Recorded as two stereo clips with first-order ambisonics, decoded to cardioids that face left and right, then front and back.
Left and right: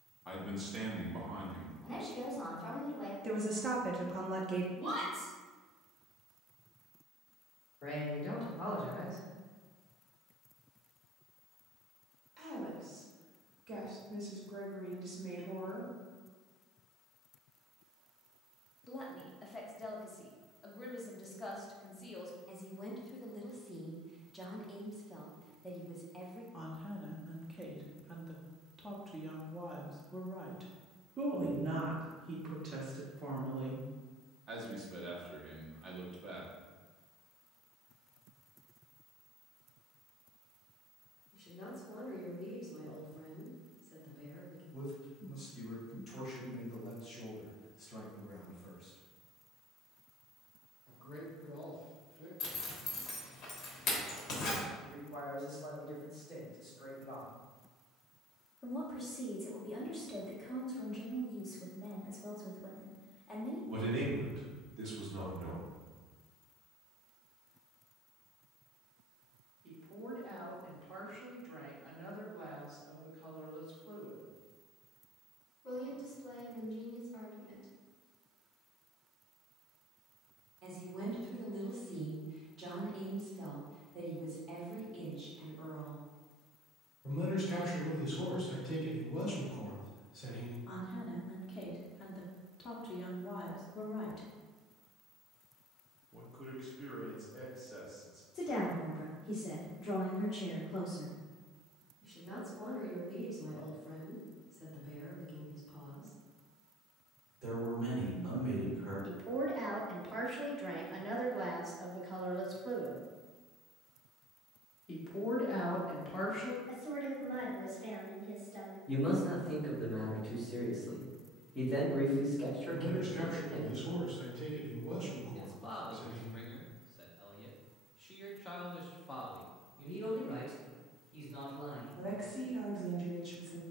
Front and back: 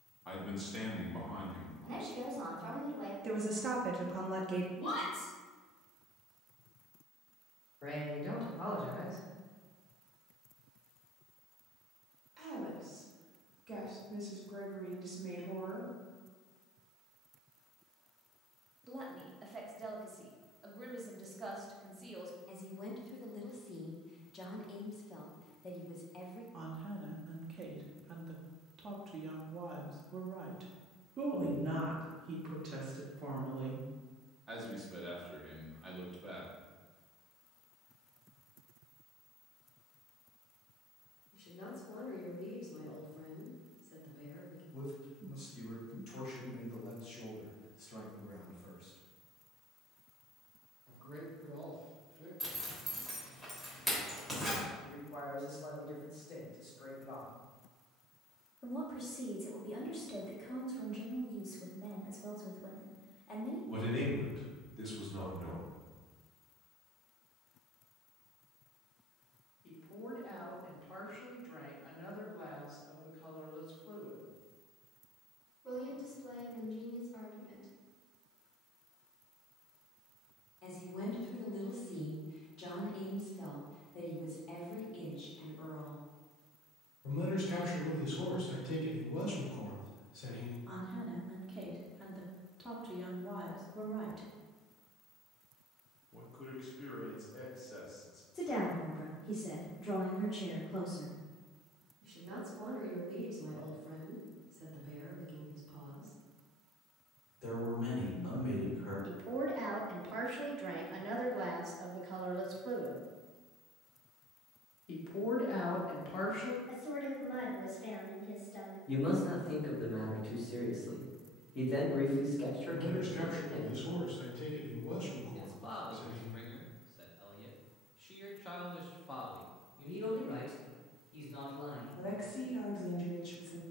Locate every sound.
0.2 s a man speaking: 50° left, 0.6 m; by 1.7 s 90° right, 1.1 m
1.8 s a woman speaking: straight behind, 1.3 m
3.2 s a woman speaking: 135° right, 0.6 m
4.8 s a woman speaking: 30° right, 1.3 m
7.8 s a man speaking: 30° left, 1.4 m
12.4 s a woman speaking: 110° right, 1.2 m
18.9 s a woman speaking: 135° left, 0.6 m
22.5 s a woman speaking: 15° left, 0.5 m
26.5 s a woman speaking: 165° right, 0.6 m
31.2 s a woman speaking: 135° right, 0.7 m
34.5 s a man speaking: 100° right, 0.8 m
41.3 s a woman speaking: 20° left, 1.4 m
44.7 s a man speaking: 25° left, 1.6 m
50.9 s a man speaking: 80° left, 1.0 m
52.4 s a zipper: 85° left, 0.9 m
54.8 s a man speaking: 10° right, 1.8 m
58.6 s a woman speaking: 20° left, 1.0 m
63.7 s a man speaking: 75° right, 1.1 m
69.6 s a woman speaking: 40° right, 1.7 m
75.6 s a woman speaking: 60° left, 1.7 m
80.6 s a woman speaking: 30° right, 1.9 m
87.0 s a man speaking: 25° left, 1.4 m
90.7 s a woman speaking: 100° left, 0.7 m
96.1 s a man speaking: 25° right, 0.7 m
98.3 s a woman speaking: 50° left, 0.8 m
102.0 s a woman speaking: 175° right, 1.4 m
107.4 s a man speaking: 40° right, 1.8 m
109.0 s a woman speaking: 150° right, 0.9 m
114.9 s a woman speaking: 30° left, 0.9 m
116.7 s a woman speaking: 55° right, 1.8 m
118.9 s a man speaking: 5° right, 1.3 m
122.7 s a man speaking: 15° right, 1.9 m
125.3 s a man speaking: 40° left, 0.5 m
129.8 s a man speaking: 5° right, 1.7 m
131.9 s a woman speaking: 25° right, 1.9 m